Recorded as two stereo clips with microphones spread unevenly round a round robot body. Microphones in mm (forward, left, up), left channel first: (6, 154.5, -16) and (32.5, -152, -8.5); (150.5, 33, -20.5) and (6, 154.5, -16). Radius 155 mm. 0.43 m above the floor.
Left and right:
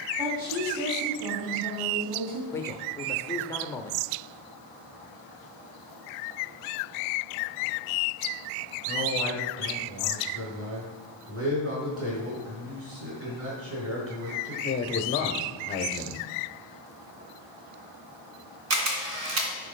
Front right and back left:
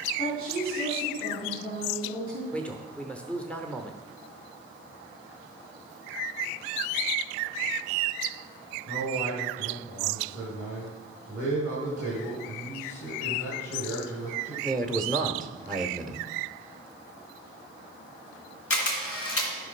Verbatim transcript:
Rachel, we must lose not a moment. No, I don't want to lay it on the table and you sit in that chair to look to... No, it was not, I admitted.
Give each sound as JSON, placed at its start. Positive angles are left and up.
{"t": 0.2, "sound": "a woman speaking", "azimuth_deg": -110, "distance_m": 3.0}
{"t": 2.5, "sound": "a man speaking", "azimuth_deg": 30, "distance_m": 0.8}
{"t": 8.9, "sound": "a man speaking", "azimuth_deg": -135, "distance_m": 5.0}
{"t": 14.6, "sound": "a man speaking", "azimuth_deg": 45, "distance_m": 0.8}
{"t": 18.7, "sound": "a camera shutter", "azimuth_deg": -40, "distance_m": 2.0}